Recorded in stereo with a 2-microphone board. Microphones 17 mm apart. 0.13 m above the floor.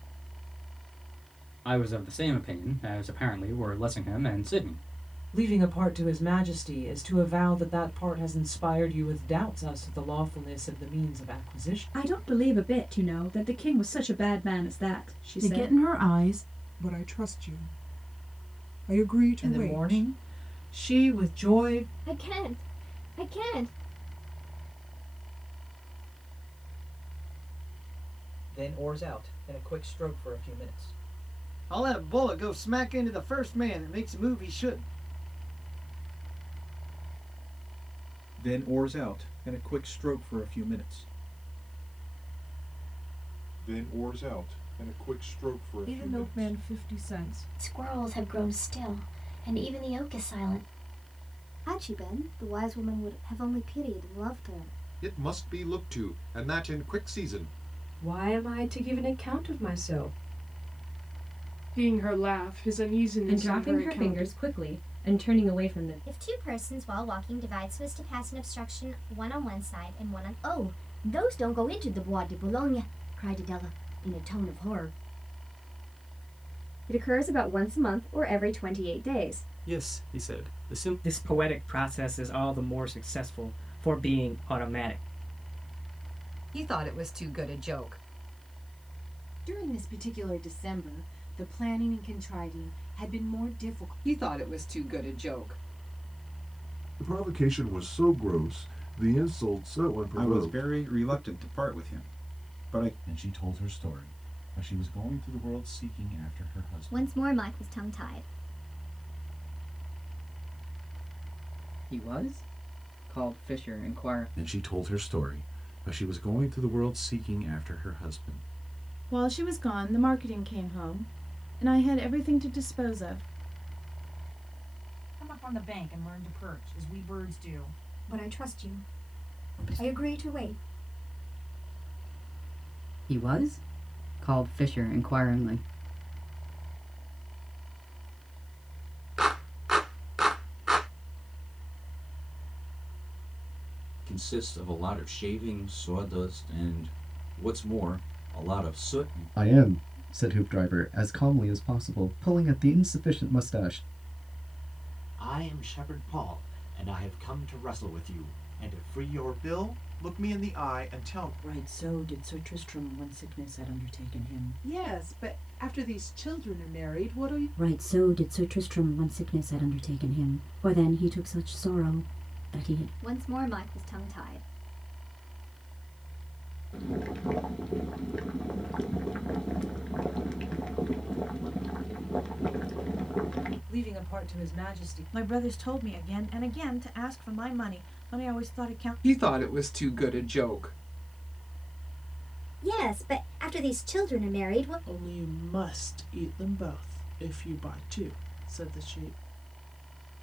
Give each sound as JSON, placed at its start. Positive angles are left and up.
{"t": 1.6, "sound": "a man speaking", "side_deg": 50, "distance_m": 2.5}
{"t": 5.3, "sound": "a woman speaking", "side_deg": 25, "distance_m": 2.5}
{"t": 11.9, "sound": "a woman speaking", "side_deg": 40, "distance_m": 1.6}
{"t": 15.4, "sound": "a woman speaking", "side_deg": -25, "distance_m": 1.5}
{"t": 16.8, "sound": "a woman speaking", "side_deg": 5, "distance_m": 2.0}
{"t": 19.4, "sound": "a woman speaking", "side_deg": 30, "distance_m": 2.5}
{"t": 22.1, "sound": "a woman speaking", "side_deg": 45, "distance_m": 2.5}
{"t": 28.5, "sound": "a man speaking", "side_deg": 55, "distance_m": 3.0}
{"t": 31.7, "sound": "a man speaking", "side_deg": 15, "distance_m": 1.2}
{"t": 38.4, "sound": "a man speaking", "side_deg": 20, "distance_m": 2.0}
{"t": 43.6, "sound": "a man speaking", "side_deg": 50, "distance_m": 2.5}
{"t": 45.9, "sound": "a woman speaking", "side_deg": 5, "distance_m": 1.9}
{"t": 47.6, "sound": "a woman speaking", "side_deg": 55, "distance_m": 3.0}
{"t": 51.7, "sound": "a woman speaking", "side_deg": -10, "distance_m": 1.1}
{"t": 55.0, "sound": "a man speaking", "side_deg": -10, "distance_m": 1.1}
{"t": 58.0, "sound": "a woman speaking", "side_deg": -5, "distance_m": 2.5}
{"t": 61.8, "sound": "a woman speaking", "side_deg": 55, "distance_m": 1.9}
{"t": 63.3, "sound": "a woman speaking", "side_deg": 20, "distance_m": 1.7}
{"t": 66.1, "sound": "a woman speaking", "side_deg": -25, "distance_m": 2.0}
{"t": 70.4, "sound": "a woman speaking", "side_deg": 50, "distance_m": 1.6}
{"t": 76.9, "sound": "a woman speaking", "side_deg": 50, "distance_m": 2.0}
{"t": 79.7, "sound": "a man speaking", "side_deg": -10, "distance_m": 1.0}
{"t": 81.0, "sound": "a man speaking", "side_deg": 45, "distance_m": 1.4}
{"t": 86.5, "sound": "a woman speaking", "side_deg": -25, "distance_m": 1.1}
{"t": 89.5, "sound": "a woman speaking", "side_deg": 55, "distance_m": 3.0}
{"t": 94.0, "sound": "a woman speaking", "side_deg": 20, "distance_m": 2.5}
{"t": 97.0, "sound": "a man speaking", "side_deg": -5, "distance_m": 1.2}
{"t": 100.2, "sound": "a man speaking", "side_deg": 5, "distance_m": 1.1}
{"t": 103.1, "sound": "a man speaking", "side_deg": 55, "distance_m": 3.0}
{"t": 106.9, "sound": "a woman speaking", "side_deg": 30, "distance_m": 1.2}
{"t": 111.9, "sound": "a man speaking", "side_deg": 40, "distance_m": 2.0}
{"t": 114.4, "sound": "a man speaking", "side_deg": -15, "distance_m": 1.1}
{"t": 119.1, "sound": "a woman speaking", "side_deg": 10, "distance_m": 1.4}
{"t": 125.2, "sound": "a woman speaking", "side_deg": 35, "distance_m": 3.0}
{"t": 128.1, "sound": "a woman speaking", "side_deg": 55, "distance_m": 3.0}
{"t": 129.6, "sound": "whispering", "side_deg": 25, "distance_m": 1.7}
{"t": 133.1, "sound": "a man speaking", "side_deg": -5, "distance_m": 1.3}
{"t": 139.2, "sound": "a clap", "side_deg": -10, "distance_m": 1.4}
{"t": 144.1, "sound": "a man speaking", "side_deg": 25, "distance_m": 2.5}
{"t": 149.4, "sound": "a man speaking", "side_deg": -25, "distance_m": 1.2}
{"t": 155.2, "sound": "a man speaking", "side_deg": 60, "distance_m": 3.0}
{"t": 159.4, "sound": "a man speaking", "side_deg": 15, "distance_m": 1.5}
{"t": 161.4, "sound": "a woman speaking", "side_deg": 50, "distance_m": 2.5}
{"t": 164.6, "sound": "a woman speaking", "side_deg": 55, "distance_m": 2.0}
{"t": 167.6, "sound": "a woman speaking", "side_deg": -10, "distance_m": 1.3}
{"t": 173.0, "sound": "a woman speaking", "side_deg": 15, "distance_m": 1.7}
{"t": 176.7, "sound": "boiling", "side_deg": 40, "distance_m": 0.7}
{"t": 183.7, "sound": "a woman speaking", "side_deg": 15, "distance_m": 2.5}
{"t": 185.1, "sound": "a woman speaking", "side_deg": 30, "distance_m": 1.2}
{"t": 189.0, "sound": "a woman speaking", "side_deg": 25, "distance_m": 1.5}
{"t": 192.6, "sound": "a woman speaking", "side_deg": 20, "distance_m": 2.0}
{"t": 194.9, "sound": "a woman speaking", "side_deg": 30, "distance_m": 1.3}